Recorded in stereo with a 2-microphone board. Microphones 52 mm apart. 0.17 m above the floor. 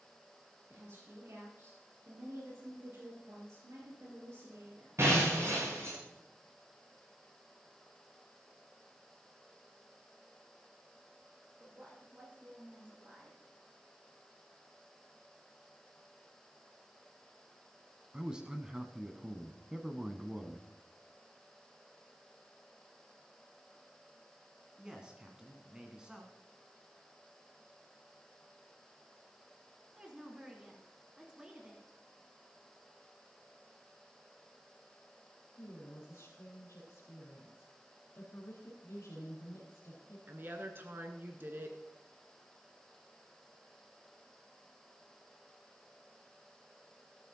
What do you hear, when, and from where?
0.7 s a woman speaking: 65° right (ahead or behind), 4 m
5.0 s breaking glass: 60° right (ahead or behind), 8.5 m
11.6 s a woman speaking: 30° right (ahead or behind), 8.5 m
18.1 s a man speaking: 15° right (ahead or behind), 1.1 m
24.8 s a man speaking: 15° right (ahead or behind), 1.9 m
30.0 s a woman speaking: 15° right (ahead or behind), 2.5 m
35.6 s a woman speaking: 70° left (ahead or behind), 4.5 m
40.3 s a woman speaking: 40° right (ahead or behind), 1.7 m